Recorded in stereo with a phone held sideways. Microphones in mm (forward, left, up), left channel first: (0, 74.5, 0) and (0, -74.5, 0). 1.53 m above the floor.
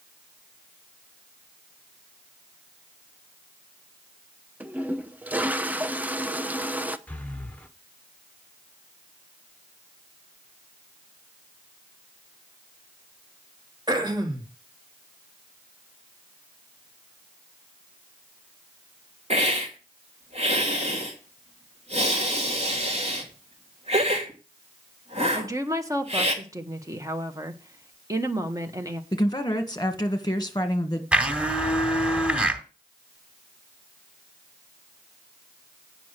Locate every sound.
4.6 s a toilet flushing: 10° right (ahead or behind), 0.7 m
7.1 s breathing: 10° left (ahead or behind), 1.0 m
13.9 s throat clearing: 30° right (ahead or behind), 3 m
19.3 s a hiss: 45° right (ahead or behind), 2.5 m
25.3 s a woman speaking: 20° right (ahead or behind), 1.5 m
29.1 s a woman speaking: 25° left (ahead or behind), 1.6 m
31.1 s a blender: 5° right (ahead or behind), 1.5 m